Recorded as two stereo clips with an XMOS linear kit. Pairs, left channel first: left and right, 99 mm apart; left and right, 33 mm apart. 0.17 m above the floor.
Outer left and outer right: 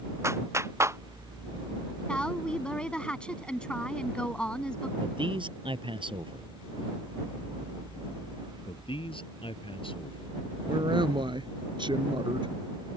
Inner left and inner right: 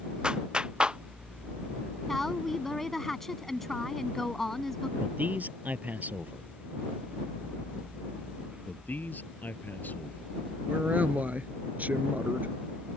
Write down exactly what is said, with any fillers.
Shall we bury the hatchet and try and go on as before? But these I pass over. But these I pass over. Where am I? Jim muttered.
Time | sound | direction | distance
0.2 | a clap | 30° right (ahead or behind) | ?
2.1 | a woman speaking | 10° left (ahead or behind) | ?
5.0 | a man speaking | 60° right (ahead or behind) | ?
8.7 | a man speaking | 65° left (ahead or behind) | ?
10.7 | a woman speaking | 55° right (ahead or behind) | ?